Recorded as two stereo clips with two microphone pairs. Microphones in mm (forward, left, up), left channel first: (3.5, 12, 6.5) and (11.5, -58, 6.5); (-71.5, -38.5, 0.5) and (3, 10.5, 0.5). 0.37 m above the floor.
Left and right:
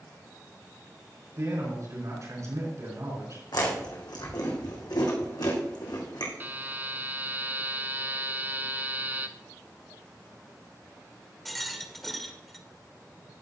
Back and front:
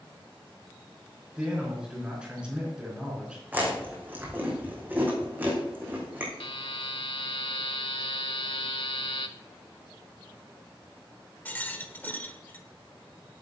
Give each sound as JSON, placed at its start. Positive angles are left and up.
{"t": 1.4, "sound": "a man speaking", "azimuth_deg": -45, "distance_m": 5.0}
{"t": 3.5, "sound": "chewing", "azimuth_deg": 105, "distance_m": 3.5}
{"t": 6.4, "sound": "a buzzer", "azimuth_deg": -145, "distance_m": 0.7}
{"t": 11.4, "sound": "a rattle", "azimuth_deg": -170, "distance_m": 0.9}